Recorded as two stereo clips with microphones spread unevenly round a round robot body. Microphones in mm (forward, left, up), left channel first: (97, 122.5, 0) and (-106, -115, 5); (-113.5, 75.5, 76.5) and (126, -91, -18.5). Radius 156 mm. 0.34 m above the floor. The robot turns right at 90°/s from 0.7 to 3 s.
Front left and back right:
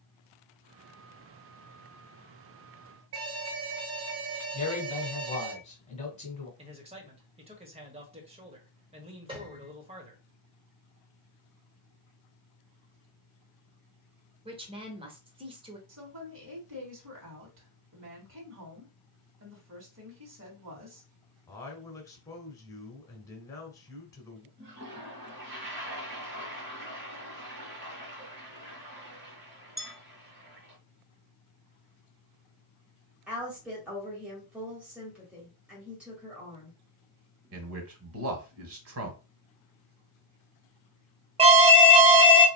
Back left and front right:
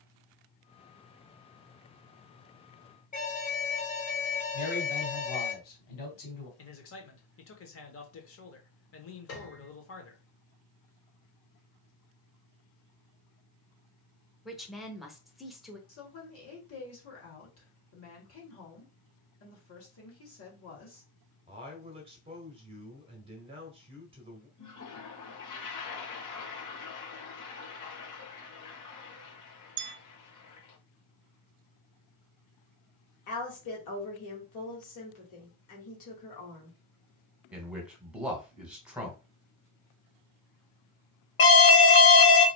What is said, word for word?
Gary Benham Wives. I don't seem to... In his excitement, he took his hand off Dick's shoulder and leaned forward a little farther. Rich men must cease to... So when the eight days were out, the man came home, and the first thing he said was, I will expose you and denounce you to the... Alice bent over him full of sympathy, and he took her arm. In which bluff is trump.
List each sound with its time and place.
3.1 s an alarm: 140° right, 1.2 m
4.5 s a man speaking: 115° left, 1.7 m
6.6 s a man speaking: 175° left, 1.0 m
9.3 s a piano: 170° left, 1.2 m
14.4 s a woman speaking: 75° right, 0.9 m
15.9 s a woman speaking: 170° right, 2 m
21.5 s a man speaking: 20° right, 1.4 m
24.6 s a toilet flushing: straight behind, 1.4 m
29.8 s a bell: 40° right, 0.6 m
33.3 s a woman speaking: 145° left, 1.7 m
37.5 s a man speaking: 105° right, 1.2 m
41.4 s an alarm: straight behind, 0.7 m